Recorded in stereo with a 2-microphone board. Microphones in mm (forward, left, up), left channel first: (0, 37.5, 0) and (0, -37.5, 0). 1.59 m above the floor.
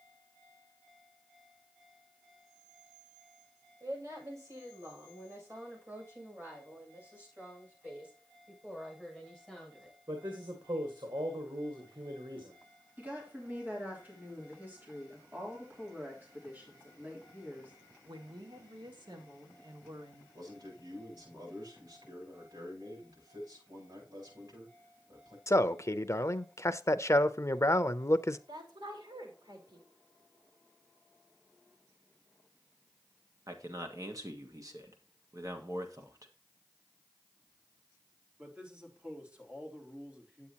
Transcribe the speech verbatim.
We had not been seated long when I saw an approaching arrival in Missus Strong's face before I heard any sound of it. But this is opposed to all the rules of human reason. He got from me that afternoon the history of all the polar expeditions of late years. When we had reassembled and were in... Wasn't it you and some others who scared our dairymaid into fits one night last winter? So, Katie darling, cast that shadow from your brow and look as... That's what I heard, cried Pete. I cannot answer you, he said, without more thought. But this is opposed to all the rules of human...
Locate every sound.
3.8 s a woman speaking: 45° right (ahead or behind), 7.5 m; by 10.0 s centre (ahead or behind), 7.5 m
10.1 s a man speaking: 85° right, 1.7 m
13.0 s a woman speaking: 25° right (ahead or behind), 3 m
18.0 s a woman speaking: 75° right (ahead or behind), 2 m
20.3 s a man speaking: 60° right (ahead or behind), 7.5 m
25.5 s a man speaking: 40° left (ahead or behind), 0.5 m
28.5 s a woman speaking: 75° right (ahead or behind), 4.5 m
33.5 s a man speaking: 45° right (ahead or behind), 1.5 m
38.4 s a man speaking: 15° right (ahead or behind), 3.5 m